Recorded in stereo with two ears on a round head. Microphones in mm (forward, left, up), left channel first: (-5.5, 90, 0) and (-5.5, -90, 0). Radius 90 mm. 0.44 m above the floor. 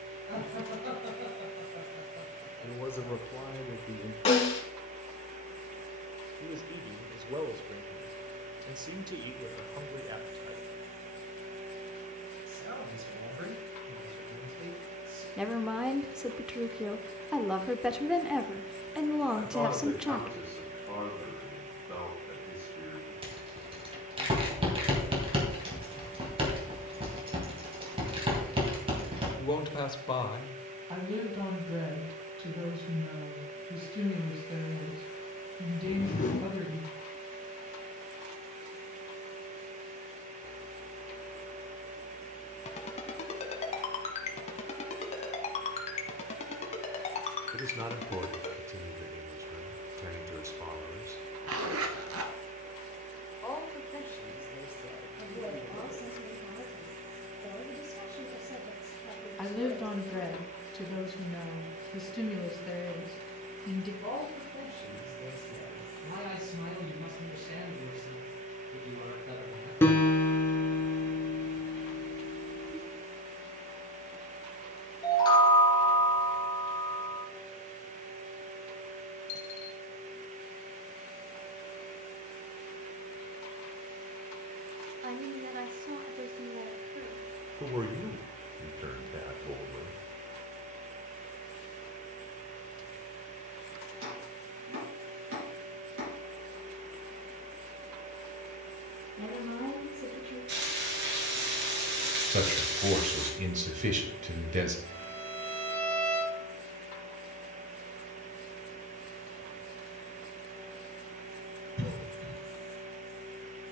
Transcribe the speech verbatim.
And was a reply that the interest. He was eating as well as drinking, and seemed to eat with a hungry appetite. So, Mister Aubrey, Mister Grimsby. Never mind, said Petruchio. I love her better than ever, and long I to have some chat. Countess of Parma felt that his spirit was You won't pass by? I've lived on bread, to those who know, the stimulus there is, and dangerous other evil. It is not important, continued the Englishman, turning to his followers. All professions, they say. Avoid all sentimentalities, or the discussion of subjects haply. I lived on bread, to those who know, the stimulus there is. Indeed. All professions, they say. Why I smile, you must understand yourself, if you are a clever man. I mean that I saw everything that occurred. Who were you? Returned Tad boldly. Never mind, said Petruchio. Such a force was insufficient to the desert.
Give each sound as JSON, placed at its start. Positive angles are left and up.
{"t": 0.2, "sound": "laughter", "side_deg": -55, "distance_m": 4.5}
{"t": 2.6, "sound": "a man speaking", "side_deg": 10, "distance_m": 1.1}
{"t": 4.2, "sound": "a snare drum", "side_deg": 30, "distance_m": 3.0}
{"t": 6.4, "sound": "a man speaking", "side_deg": -20, "distance_m": 1.0}
{"t": 12.5, "sound": "a man speaking", "side_deg": -65, "distance_m": 2.5}
{"t": 15.4, "sound": "a woman speaking", "side_deg": -5, "distance_m": 0.8}
{"t": 19.3, "sound": "a man speaking", "side_deg": -10, "distance_m": 5.5}
{"t": 23.2, "sound": "a rattle", "side_deg": -25, "distance_m": 2.5}
{"t": 29.4, "sound": "a man speaking", "side_deg": 25, "distance_m": 1.3}
{"t": 30.9, "sound": "a woman speaking", "side_deg": -25, "distance_m": 3.5}
{"t": 35.8, "sound": "a whoosh", "side_deg": 40, "distance_m": 1.1}
{"t": 42.6, "sound": "a ringtone", "side_deg": 35, "distance_m": 1.5}
{"t": 47.5, "sound": "a man speaking", "side_deg": -15, "distance_m": 1.0}
{"t": 51.4, "sound": "a zipper", "side_deg": -80, "distance_m": 1.4}
{"t": 53.4, "sound": "a woman speaking", "side_deg": 10, "distance_m": 1.7}
{"t": 55.2, "sound": "a woman speaking", "side_deg": -20, "distance_m": 5.5}
{"t": 59.4, "sound": "a woman speaking", "side_deg": 0, "distance_m": 3.0}
{"t": 64.0, "sound": "a woman speaking", "side_deg": -70, "distance_m": 5.0}
{"t": 66.0, "sound": "a man speaking", "side_deg": -40, "distance_m": 4.0}
{"t": 69.8, "sound": "a guitar", "side_deg": 10, "distance_m": 1.7}
{"t": 75.0, "sound": "a chime", "side_deg": 20, "distance_m": 1.9}
{"t": 79.3, "sound": "a dropped coin", "side_deg": 30, "distance_m": 1.5}
{"t": 85.0, "sound": "a woman speaking", "side_deg": -40, "distance_m": 0.9}
{"t": 87.6, "sound": "a man speaking", "side_deg": -20, "distance_m": 1.4}
{"t": 94.0, "sound": "chopping", "side_deg": -75, "distance_m": 6.0}
{"t": 99.2, "sound": "a woman speaking", "side_deg": -65, "distance_m": 4.0}
{"t": 100.5, "sound": "frying", "side_deg": -60, "distance_m": 4.0}
{"t": 102.3, "sound": "a man speaking", "side_deg": -40, "distance_m": 1.7}
{"t": 104.8, "sound": "a violin", "side_deg": -25, "distance_m": 2.5}
{"t": 111.8, "sound": "a cough", "side_deg": -55, "distance_m": 1.7}